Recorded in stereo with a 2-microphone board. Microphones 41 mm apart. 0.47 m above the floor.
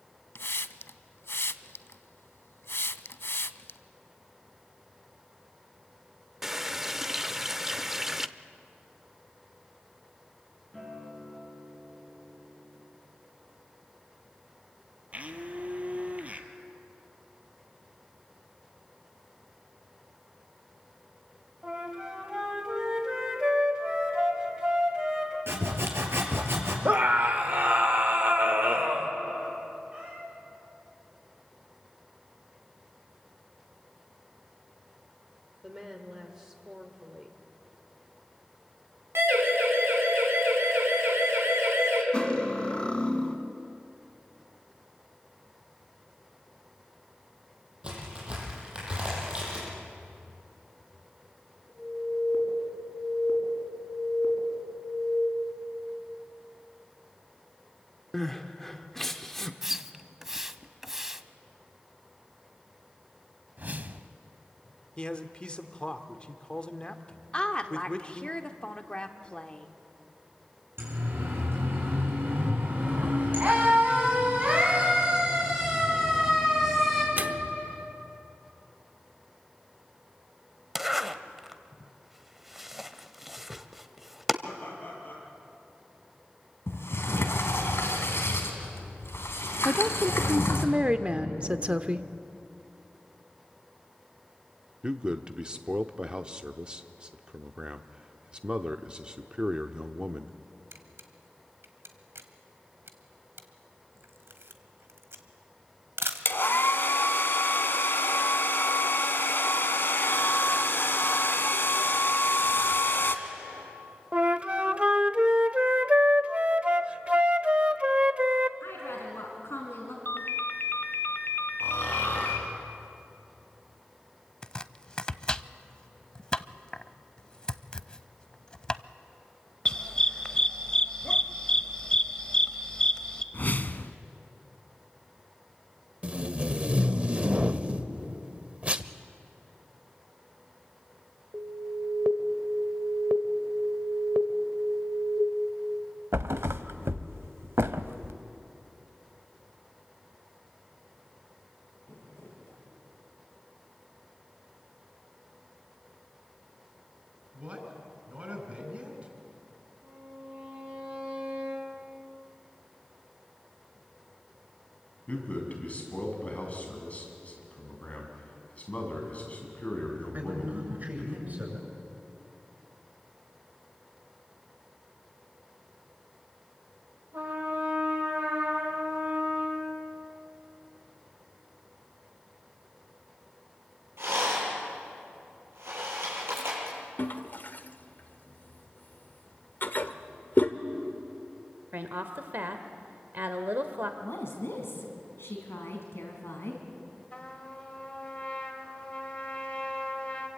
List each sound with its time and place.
0.3 s a hiss: 65° left (ahead or behind), 0.6 m
6.4 s a running tap: 5° right (ahead or behind), 0.6 m
10.7 s a guitar: 5° left (ahead or behind), 7 m
15.1 s a blender: 35° right (ahead or behind), 1.7 m
21.6 s a flute: 20° right (ahead or behind), 3.5 m
25.5 s sawing: 65° right (ahead or behind), 4 m
26.9 s a scream: 45° right (ahead or behind), 1.6 m
29.9 s a cat meowing: 30° right (ahead or behind), 9.5 m
35.6 s a woman speaking: 15° right (ahead or behind), 1.7 m
39.1 s a siren: 75° right (ahead or behind), 4.5 m
42.1 s cutlery clinking: 25° left (ahead or behind), 2.5 m
47.8 s a crack: 25° right (ahead or behind), 8.5 m
51.7 s an alarm: 75° left (ahead or behind), 7.5 m
58.1 s crying: 10° left (ahead or behind), 1.2 m
59.6 s a splash: 10° right (ahead or behind), 0.8 m
63.6 s a whoosh: 45° right (ahead or behind), 0.9 m
65.0 s a man speaking: 25° left (ahead or behind), 1.3 m
67.3 s a woman speaking: 25° left (ahead or behind), 1.2 m
70.8 s a siren: 65° right (ahead or behind), 7.5 m; by 77.1 s 5° right (ahead or behind), 6 m
77.2 s a microwave: 40° right (ahead or behind), 0.6 m
80.8 s a zipper: 5° right (ahead or behind), 1.0 m
84.4 s laughter: 45° left (ahead or behind), 9 m
86.7 s a sliding door: 80° left, 2.5 m
89.7 s a woman speaking: 25° right (ahead or behind), 0.9 m
94.8 s a man speaking: 20° right (ahead or behind), 0.7 m
100.7 s a camera shutter: 75° right (ahead or behind), 1.5 m
106.2 s a hair dryer: 60° left (ahead or behind), 1.3 m
114.1 s a flute: 30° right (ahead or behind), 0.6 m
118.6 s a woman speaking: 65° left (ahead or behind), 4 m
120.0 s a ringtone: 65° left (ahead or behind), 1.0 m
121.6 s snoring: 55° left (ahead or behind), 7.5 m
124.4 s chopping: 20° left (ahead or behind), 0.5 m
129.7 s a dog barking: 20° left (ahead or behind), 1.0 m
133.3 s a whoosh: 45° left (ahead or behind), 0.8 m
136.0 s tape being pulled: 30° right (ahead or behind), 0.8 m
141.3 s an alarm: 35° right (ahead or behind), 1.0 m
146.1 s a thud: 85° right, 0.9 m
151.9 s crumpling: 70° left (ahead or behind), 9.5 m
157.3 s a man speaking: 30° right (ahead or behind), 6 m
159.8 s a violin: 30° right (ahead or behind), 5.5 m
165.1 s a man speaking: 35° left (ahead or behind), 5 m
170.1 s a man speaking: 40° right (ahead or behind), 7.5 m
177.1 s a trumpet: 55° right (ahead or behind), 8 m
184.0 s a rattle: 70° right (ahead or behind), 8 m
187.0 s a toilet flushing: 50° left (ahead or behind), 1.0 m
191.7 s a woman speaking: 50° right (ahead or behind), 1.4 m
194.0 s a woman speaking: 70° left (ahead or behind), 4.5 m
197.1 s a trumpet: 30° left (ahead or behind), 2.5 m